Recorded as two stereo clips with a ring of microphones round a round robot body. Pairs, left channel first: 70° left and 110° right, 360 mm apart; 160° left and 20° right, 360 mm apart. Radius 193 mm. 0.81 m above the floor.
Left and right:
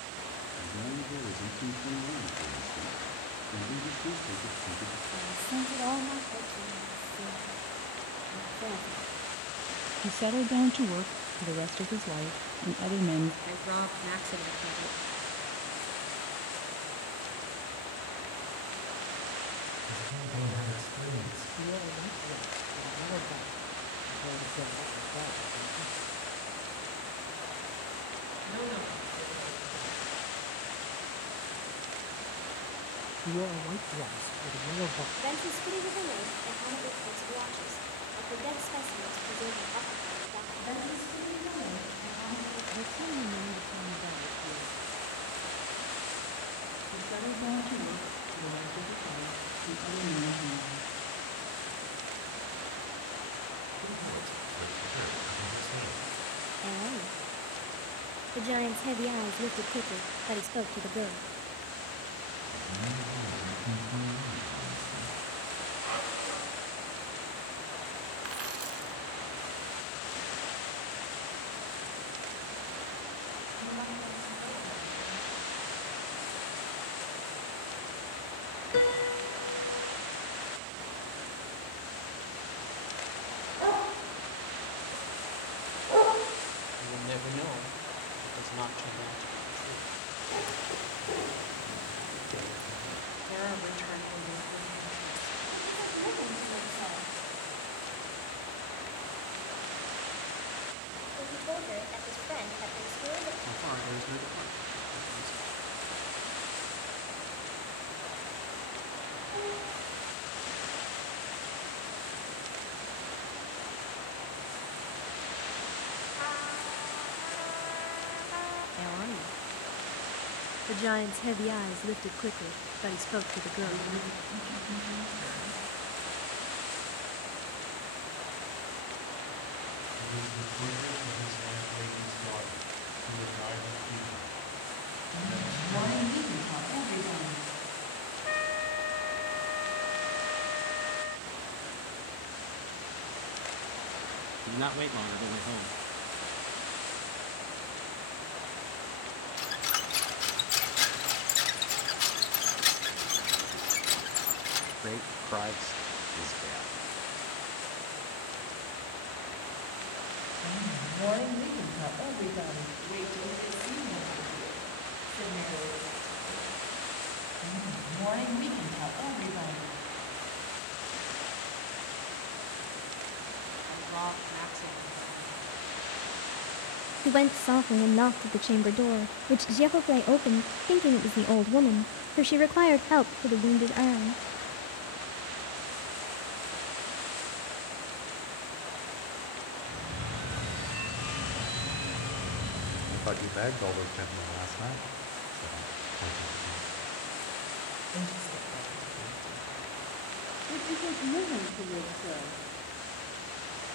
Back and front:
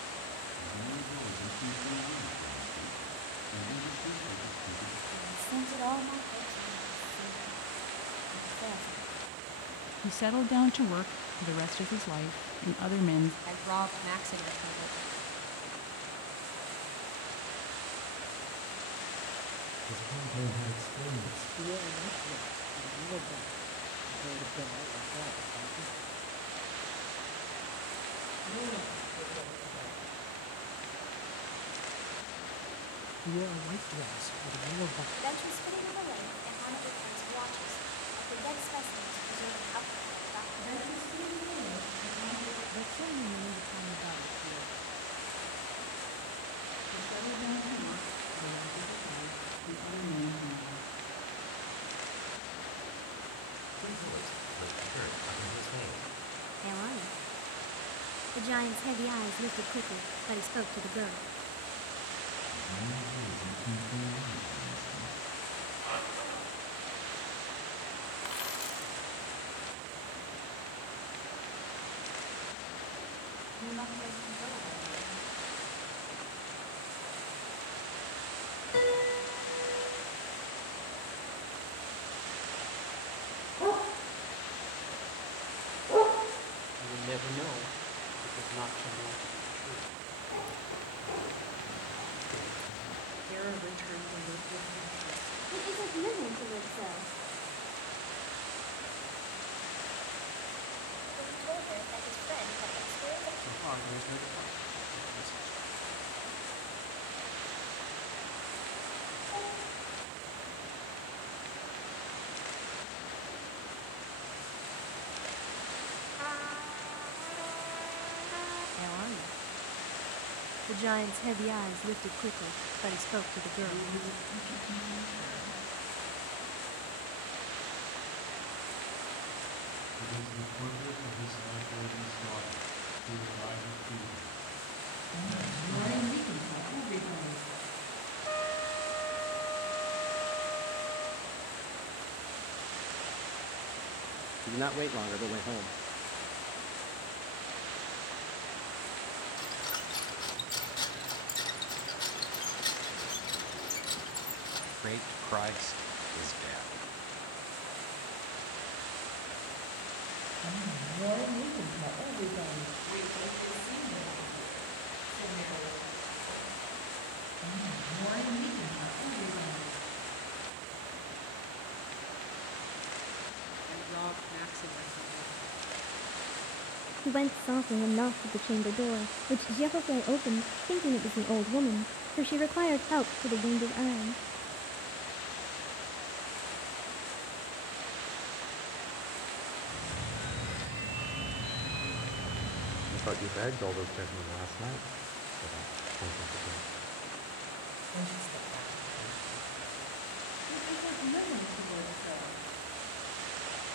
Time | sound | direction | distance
0.6 | a man speaking | 130° left | 2.5 m
5.1 | a woman speaking | 35° right | 2.5 m
10.0 | a woman speaking | straight behind | 0.5 m
13.5 | a woman speaking | 55° right | 1.5 m
19.9 | a man speaking | 130° right | 8 m
21.6 | a man speaking | 60° left | 1.2 m
28.4 | a woman speaking | 135° right | 8 m
33.2 | a man speaking | 150° left | 0.5 m
35.2 | a woman speaking | 175° left | 3 m
40.6 | a woman speaking | 45° left | 7 m
42.7 | a woman speaking | 60° right | 1.1 m
46.9 | a woman speaking | 110° left | 2 m
53.8 | a man speaking | 155° right | 3 m
56.6 | a woman speaking | 50° right | 1.2 m
62.5 | a man speaking | 155° right | 8 m
65.8 | a squeak | 75° right | 3 m
68.2 | a dropped coin | 165° right | 1.2 m
73.5 | a woman speaking | 110° right | 7.5 m
78.7 | a piano | 120° left | 3 m
83.6 | a dog barking | 120° right | 7 m
86.8 | a woman speaking | 65° left | 3 m
90.3 | a cat meowing | 115° left | 4.5 m
93.3 | a woman speaking | 40° left | 3.5 m
95.5 | a woman speaking | 110° right | 3 m
101.2 | a woman speaking | 25° right | 4 m
103.4 | a man speaking | 165° right | 2 m
109.3 | dishes clattering | straight behind | 4 m
116.2 | a trumpet | 65° left | 1.5 m
118.8 | a woman speaking | 15° left | 0.7 m
123.6 | a man speaking | 170° right | 9.5 m
130.0 | a man speaking | 80° left | 5.5 m
135.1 | a woman speaking | 95° left | 7.5 m
138.2 | a trumpet | 75° left | 1.8 m
144.5 | a man speaking | 105° right | 1.2 m
149.4 | a squeak | 80° left | 0.9 m
154.8 | a man speaking | 30° right | 0.7 m
160.4 | a woman speaking | 50° left | 3.5 m
162.8 | a woman speaking | 140° left | 9 m
167.4 | a woman speaking | 100° left | 5.5 m
173.7 | a woman speaking | 140° right | 1.8 m
177.1 | a woman speaking | 70° left | 0.5 m
189.6 | a phone ringing | 160° right | 9.5 m
192.9 | a man speaking | 65° left | 1.9 m
197.9 | a woman speaking | straight ahead | 4 m
200.5 | a woman speaking | 140° left | 2.5 m